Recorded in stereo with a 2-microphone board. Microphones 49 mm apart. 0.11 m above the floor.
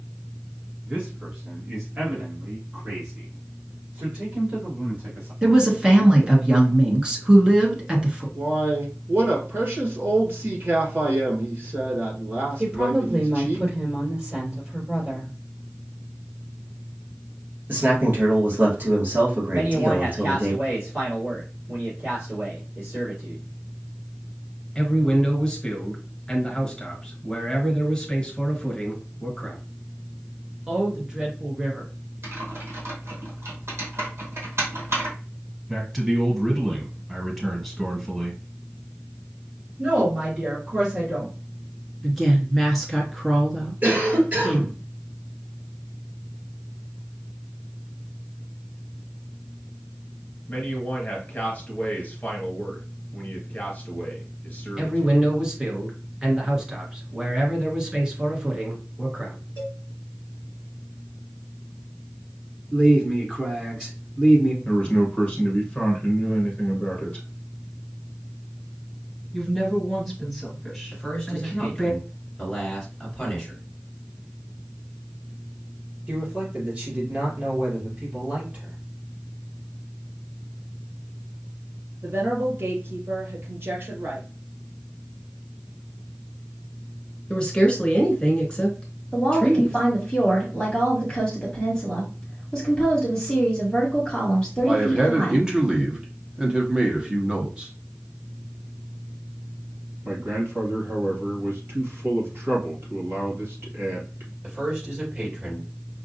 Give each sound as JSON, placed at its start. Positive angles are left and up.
{"t": 0.9, "sound": "a man speaking", "side_deg": -30, "distance_m": 1.7}
{"t": 5.4, "sound": "a woman speaking", "side_deg": -20, "distance_m": 1.1}
{"t": 8.3, "sound": "a man speaking", "side_deg": -50, "distance_m": 1.9}
{"t": 12.6, "sound": "a woman speaking", "side_deg": -30, "distance_m": 2.5}
{"t": 17.7, "sound": "a man speaking", "side_deg": -45, "distance_m": 1.8}
{"t": 19.5, "sound": "a man speaking", "side_deg": -45, "distance_m": 3.0}
{"t": 24.8, "sound": "a man speaking", "side_deg": 15, "distance_m": 1.2}
{"t": 30.7, "sound": "a man speaking", "side_deg": -20, "distance_m": 1.2}
{"t": 32.2, "sound": "typing on a keyboard", "side_deg": -65, "distance_m": 2.0}
{"t": 35.7, "sound": "a man speaking", "side_deg": -10, "distance_m": 1.6}
{"t": 39.8, "sound": "a woman speaking", "side_deg": -20, "distance_m": 1.9}
{"t": 42.0, "sound": "a woman speaking", "side_deg": 0, "distance_m": 1.1}
{"t": 43.8, "sound": "a cough", "side_deg": -45, "distance_m": 2.0}
{"t": 50.5, "sound": "a man speaking", "side_deg": 30, "distance_m": 1.7}
{"t": 54.8, "sound": "a man speaking", "side_deg": -15, "distance_m": 1.1}
{"t": 59.6, "sound": "a cowbell", "side_deg": -80, "distance_m": 2.0}
{"t": 62.7, "sound": "a man speaking", "side_deg": -10, "distance_m": 1.2}
{"t": 64.7, "sound": "a man speaking", "side_deg": 15, "distance_m": 1.1}
{"t": 69.3, "sound": "a woman speaking", "side_deg": -5, "distance_m": 1.7}
{"t": 70.9, "sound": "a man speaking", "side_deg": 10, "distance_m": 1.8}
{"t": 76.1, "sound": "a man speaking", "side_deg": -30, "distance_m": 2.0}
{"t": 82.0, "sound": "a woman speaking", "side_deg": -55, "distance_m": 1.9}
{"t": 87.3, "sound": "a woman speaking", "side_deg": 20, "distance_m": 1.1}
{"t": 89.1, "sound": "a woman speaking", "side_deg": 10, "distance_m": 1.5}
{"t": 94.7, "sound": "a man speaking", "side_deg": -15, "distance_m": 1.1}
{"t": 100.0, "sound": "a man speaking", "side_deg": -55, "distance_m": 2.0}
{"t": 104.4, "sound": "a man speaking", "side_deg": -25, "distance_m": 2.5}